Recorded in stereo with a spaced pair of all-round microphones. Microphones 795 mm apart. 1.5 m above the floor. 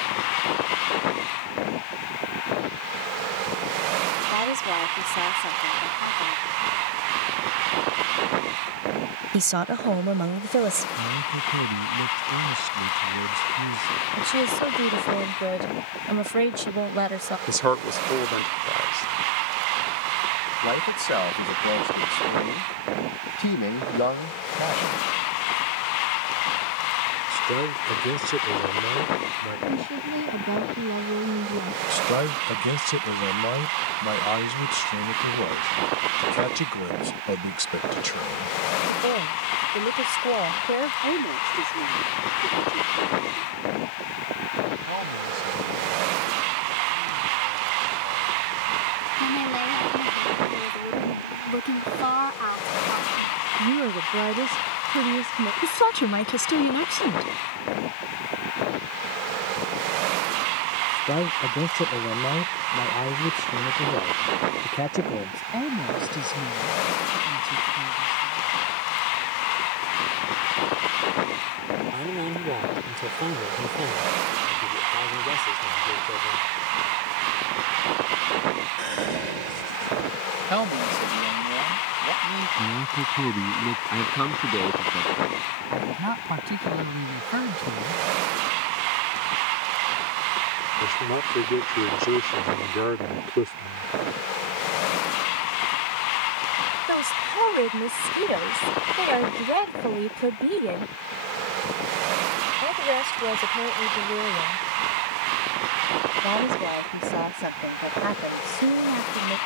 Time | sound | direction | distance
4.3 | a woman speaking | 80° right | ?
9.3 | a woman speaking | 40° right (ahead or behind) | ?
11.0 | a man speaking | 35° right (ahead or behind) | ?
14.2 | a woman speaking | 40° right (ahead or behind) | ?
17.5 | a man speaking | 55° right (ahead or behind) | ?
20.6 | a man speaking | 35° left (ahead or behind) | ?
27.3 | a man speaking | 70° right (ahead or behind) | ?
29.7 | a woman speaking | 20° right (ahead or behind) | ?
31.9 | a man speaking | 40° right (ahead or behind) | ?
38.9 | a woman speaking | 40° left (ahead or behind) | ?
41.0 | a woman speaking | 80° right | ?
44.9 | a man speaking | 75° right (ahead or behind) | ?
49.2 | a woman speaking | 90° right | ?
53.6 | a woman speaking | 65° right (ahead or behind) | ?
55.6 | a woman speaking | 20° left (ahead or behind) | ?
60.9 | a man speaking | 10° left (ahead or behind) | ?
65.5 | a woman speaking | 5° right (ahead or behind) | ?
71.9 | a man speaking | 10° right (ahead or behind) | ?
78.8 | whispering | 50° right (ahead or behind) | ?
80.5 | a man speaking | 35° right (ahead or behind) | ?
82.6 | a man speaking | centre (ahead or behind) | ?
83.9 | a man speaking | centre (ahead or behind) | ?
85.7 | a man speaking | 30° right (ahead or behind) | ?
90.8 | a man speaking | 85° right | ?
96.9 | a woman speaking | 45° right (ahead or behind) | ?
102.6 | a woman speaking | 10° right (ahead or behind) | ?
106.2 | a woman speaking | 40° right (ahead or behind) | ?